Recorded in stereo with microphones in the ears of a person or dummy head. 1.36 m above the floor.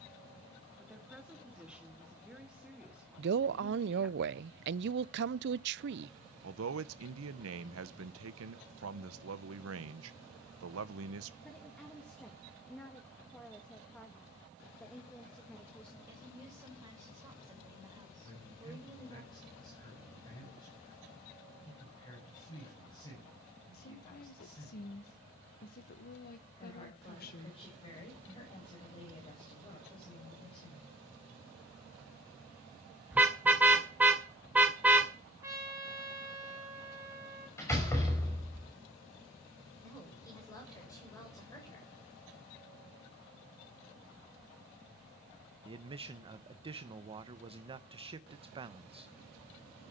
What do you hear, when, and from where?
0.8 s a woman speaking: 5° right (ahead or behind), 2.5 m
3.2 s a man speaking: 65° right (ahead or behind), 0.6 m
6.4 s a man speaking: 85° right, 1.0 m
11.4 s a woman speaking: 5° left (ahead or behind), 1.8 m
16.1 s a woman speaking: 15° right (ahead or behind), 7 m
18.2 s a man speaking: 25° left (ahead or behind), 9.5 m
23.7 s a woman speaking: 55° left (ahead or behind), 1.2 m
26.6 s a woman speaking: 30° left (ahead or behind), 7.5 m
33.1 s a car horn: 10° right (ahead or behind), 2.5 m
35.4 s a trumpet: 15° right (ahead or behind), 5.5 m
37.6 s a door slam: 15° left (ahead or behind), 5.5 m
39.8 s a woman speaking: 20° left (ahead or behind), 7 m
45.6 s a man speaking: 25° right (ahead or behind), 1.0 m